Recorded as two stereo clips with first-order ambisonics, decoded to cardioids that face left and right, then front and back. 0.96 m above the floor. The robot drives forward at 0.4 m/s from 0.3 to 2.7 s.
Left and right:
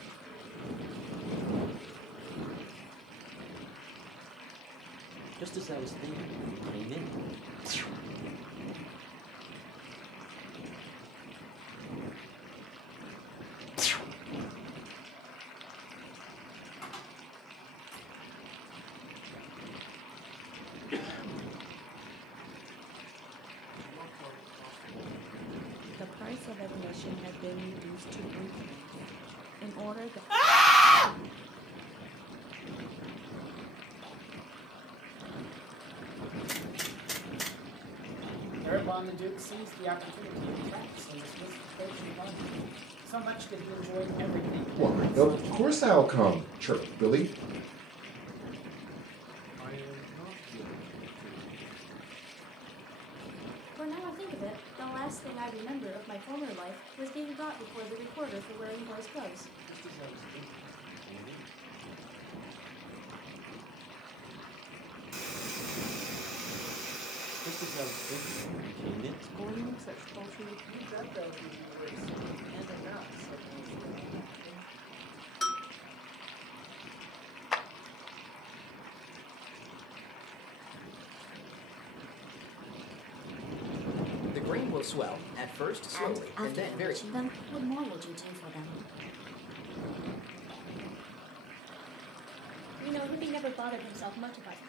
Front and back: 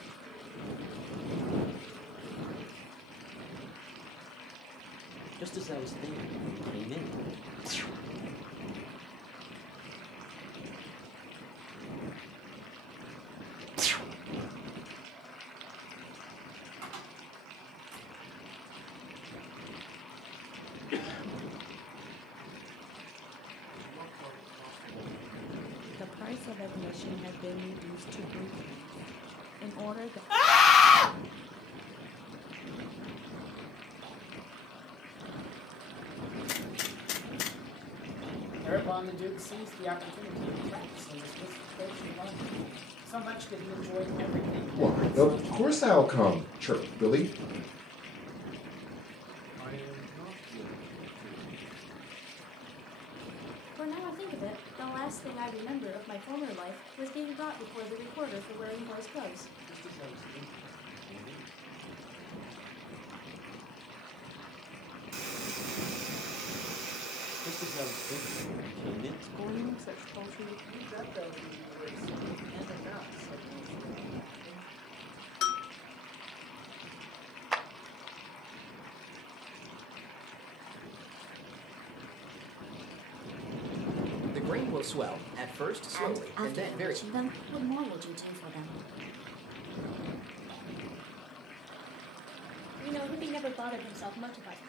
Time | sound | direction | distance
5.4 | a man speaking | 40° right | 0.8 m
7.6 | a gunshot | 85° right | 1.4 m
13.8 | a gunshot | 135° left | 0.6 m
16.8 | a cupboard door | straight behind | 2.5 m
20.9 | a cough | 10° left | 1.0 m
23.8 | a man speaking | straight behind | 2.5 m
26.0 | a woman speaking | 40° right | 0.5 m
30.3 | a scream | 5° left | 0.7 m
36.5 | a gunshot | straight ahead | 0.7 m
38.6 | a man speaking | 80° right | 1.7 m
44.8 | a man speaking | 70° right | 1.0 m
49.6 | a man speaking | 150° right | 0.8 m
53.8 | a woman speaking | 5° right | 0.9 m
59.7 | a man speaking | 75° right | 1.4 m
65.1 | a buzzer | 155° right | 2.5 m
67.4 | a man speaking | 75° right | 0.7 m
69.2 | a woman speaking | 5° right | 0.6 m
70.7 | a woman speaking | 125° right | 1.6 m
75.4 | a bell | 10° left | 0.6 m
77.5 | a clap | 120° left | 0.5 m
84.3 | a man speaking | 125° left | 0.8 m
85.9 | a woman speaking | 175° right | 0.9 m
92.8 | a woman speaking | 110° right | 1.2 m